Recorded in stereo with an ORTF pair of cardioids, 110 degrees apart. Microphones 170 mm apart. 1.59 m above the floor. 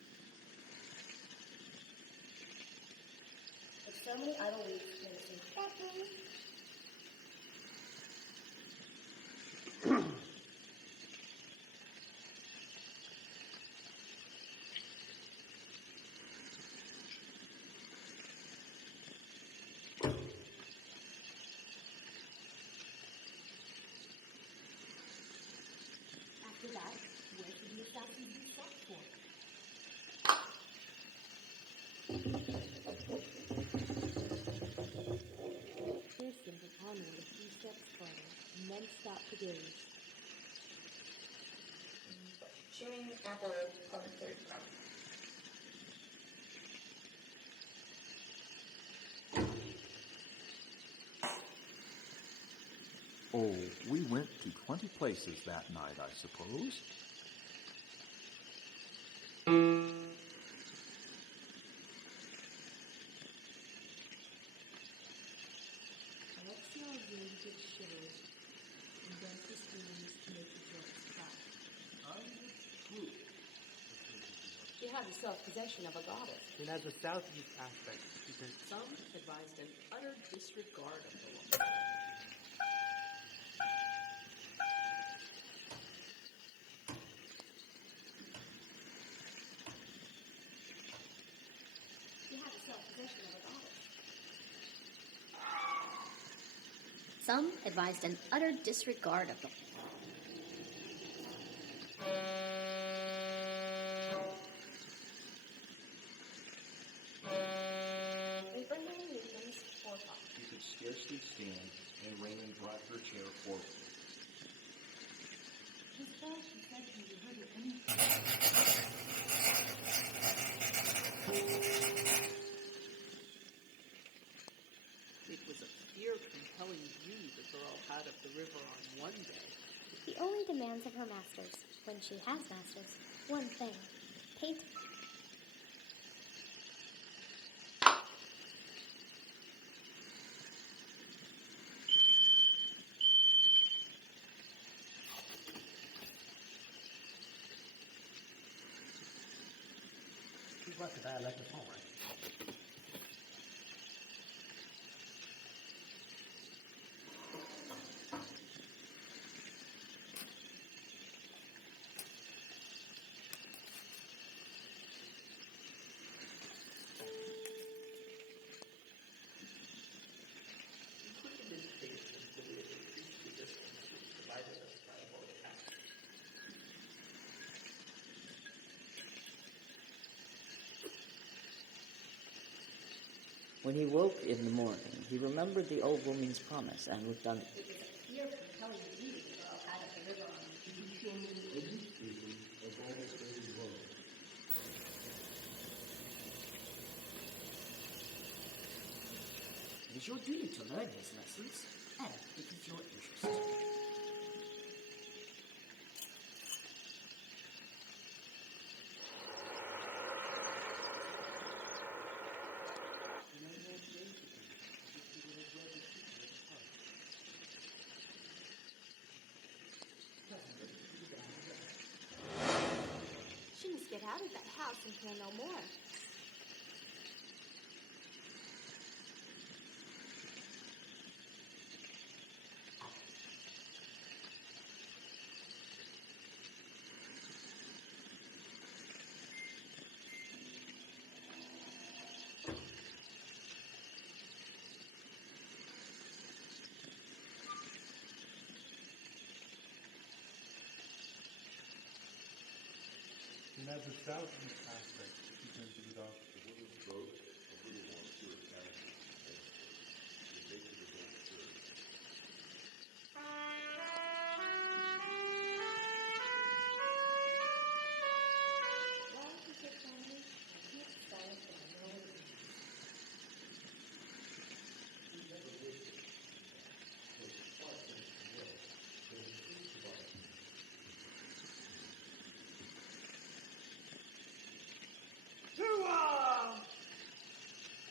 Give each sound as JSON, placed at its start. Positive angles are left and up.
{"t": 3.9, "sound": "a woman speaking", "azimuth_deg": 45, "distance_m": 3.0}
{"t": 5.6, "sound": "a child speaking", "azimuth_deg": -55, "distance_m": 1.0}
{"t": 9.7, "sound": "a cough", "azimuth_deg": 0, "distance_m": 0.7}
{"t": 14.7, "sound": "keys jangling", "azimuth_deg": 60, "distance_m": 2.5}
{"t": 20.0, "sound": "a door slam", "azimuth_deg": 30, "distance_m": 2.0}
{"t": 26.4, "sound": "a woman speaking", "azimuth_deg": -10, "distance_m": 4.0}
{"t": 30.2, "sound": "a clap", "azimuth_deg": -30, "distance_m": 1.1}
{"t": 32.1, "sound": "tapping", "azimuth_deg": -20, "distance_m": 0.6}
{"t": 36.2, "sound": "a woman speaking", "azimuth_deg": -30, "distance_m": 0.7}
{"t": 42.0, "sound": "chewing", "azimuth_deg": 0, "distance_m": 1.3}
{"t": 44.5, "sound": "a microwave", "azimuth_deg": -15, "distance_m": 3.0}
{"t": 49.3, "sound": "a door slam", "azimuth_deg": -55, "distance_m": 4.5}
{"t": 51.2, "sound": "a snare drum", "azimuth_deg": -15, "distance_m": 2.0}
{"t": 53.3, "sound": "a man speaking", "azimuth_deg": 25, "distance_m": 0.5}
{"t": 59.5, "sound": "a piano", "azimuth_deg": -35, "distance_m": 0.8}
{"t": 66.4, "sound": "a woman speaking", "azimuth_deg": -30, "distance_m": 3.0}
{"t": 72.0, "sound": "a man speaking", "azimuth_deg": -20, "distance_m": 3.0}
{"t": 74.8, "sound": "a woman speaking", "azimuth_deg": 35, "distance_m": 1.2}
{"t": 76.6, "sound": "a man speaking", "azimuth_deg": 10, "distance_m": 0.7}
{"t": 78.6, "sound": "a woman speaking", "azimuth_deg": 70, "distance_m": 1.3}
{"t": 81.5, "sound": "a chime", "azimuth_deg": 55, "distance_m": 1.8}
{"t": 85.7, "sound": "an alarm clock", "azimuth_deg": -55, "distance_m": 2.5}
{"t": 92.3, "sound": "a woman speaking", "azimuth_deg": 65, "distance_m": 3.0}
{"t": 95.3, "sound": "a scream", "azimuth_deg": -55, "distance_m": 8.0}
{"t": 97.2, "sound": "a woman speaking", "azimuth_deg": -65, "distance_m": 0.8}
{"t": 99.6, "sound": "footsteps", "azimuth_deg": -60, "distance_m": 8.0}
{"t": 102.0, "sound": "an alarm", "azimuth_deg": 5, "distance_m": 2.0}
{"t": 108.5, "sound": "a woman speaking", "azimuth_deg": 20, "distance_m": 2.5}
{"t": 110.3, "sound": "a man speaking", "azimuth_deg": -35, "distance_m": 3.0}
{"t": 116.0, "sound": "a woman speaking", "azimuth_deg": -5, "distance_m": 3.0}
{"t": 117.9, "sound": "writing", "azimuth_deg": -50, "distance_m": 2.5}
{"t": 121.3, "sound": "a guitar", "azimuth_deg": -35, "distance_m": 2.5}
{"t": 125.3, "sound": "a woman speaking", "azimuth_deg": -55, "distance_m": 0.9}
{"t": 130.1, "sound": "a woman speaking", "azimuth_deg": 30, "distance_m": 0.7}
{"t": 134.8, "sound": "a piano", "azimuth_deg": -50, "distance_m": 4.0}
{"t": 137.8, "sound": "a clap", "azimuth_deg": -5, "distance_m": 0.6}
{"t": 141.9, "sound": "a fire alarm", "azimuth_deg": -40, "distance_m": 1.9}
{"t": 145.0, "sound": "tape being pulled", "azimuth_deg": 5, "distance_m": 4.0}
{"t": 150.7, "sound": "a man speaking", "azimuth_deg": 10, "distance_m": 3.0}
{"t": 152.0, "sound": "tape being pulled", "azimuth_deg": -5, "distance_m": 0.9}
{"t": 157.1, "sound": "a drawer", "azimuth_deg": 10, "distance_m": 2.5}
{"t": 160.1, "sound": "tearing paper", "azimuth_deg": 50, "distance_m": 1.0}
{"t": 167.0, "sound": "a guitar", "azimuth_deg": 50, "distance_m": 2.5}
{"t": 171.0, "sound": "a man speaking", "azimuth_deg": -55, "distance_m": 8.5}
{"t": 175.7, "sound": "a clink", "azimuth_deg": -10, "distance_m": 4.5}
{"t": 180.8, "sound": "a whoosh", "azimuth_deg": -10, "distance_m": 0.7}
{"t": 183.6, "sound": "a man speaking", "azimuth_deg": -45, "distance_m": 0.7}
{"t": 187.5, "sound": "a woman speaking", "azimuth_deg": -55, "distance_m": 7.0}
{"t": 190.7, "sound": "a man speaking", "azimuth_deg": -45, "distance_m": 6.0}
{"t": 194.5, "sound": "a hiss", "azimuth_deg": -30, "distance_m": 1.7}
{"t": 199.9, "sound": "a man speaking", "azimuth_deg": 0, "distance_m": 2.5}
{"t": 203.2, "sound": "a guitar", "azimuth_deg": -55, "distance_m": 7.5}
{"t": 205.9, "sound": "cutlery clinking", "azimuth_deg": 65, "distance_m": 2.5}
{"t": 209.0, "sound": "a bird", "azimuth_deg": -10, "distance_m": 1.3}
{"t": 213.3, "sound": "a man speaking", "azimuth_deg": -25, "distance_m": 3.0}
{"t": 220.3, "sound": "a man speaking", "azimuth_deg": -50, "distance_m": 6.0}
{"t": 222.1, "sound": "a whoosh", "azimuth_deg": 0, "distance_m": 2.5}
{"t": 223.6, "sound": "a woman speaking", "azimuth_deg": 0, "distance_m": 1.2}
{"t": 225.9, "sound": "a thud", "azimuth_deg": -55, "distance_m": 8.5}
{"t": 232.8, "sound": "dishes clattering", "azimuth_deg": 0, "distance_m": 4.0}
{"t": 239.3, "sound": "a microwave", "azimuth_deg": -30, "distance_m": 2.5}
{"t": 242.4, "sound": "a door slam", "azimuth_deg": 20, "distance_m": 2.5}
{"t": 247.5, "sound": "a flute", "azimuth_deg": 30, "distance_m": 0.7}
{"t": 253.6, "sound": "a man speaking", "azimuth_deg": -20, "distance_m": 2.0}
{"t": 256.3, "sound": "a man speaking", "azimuth_deg": -50, "distance_m": 6.5}
{"t": 263.1, "sound": "a trumpet", "azimuth_deg": -55, "distance_m": 7.0}
{"t": 269.1, "sound": "a woman speaking", "azimuth_deg": -50, "distance_m": 7.0}
{"t": 275.1, "sound": "a man speaking", "azimuth_deg": -65, "distance_m": 8.0}
{"t": 280.1, "sound": "footsteps", "azimuth_deg": -35, "distance_m": 5.5}
{"t": 285.6, "sound": "a shout", "azimuth_deg": -50, "distance_m": 1.5}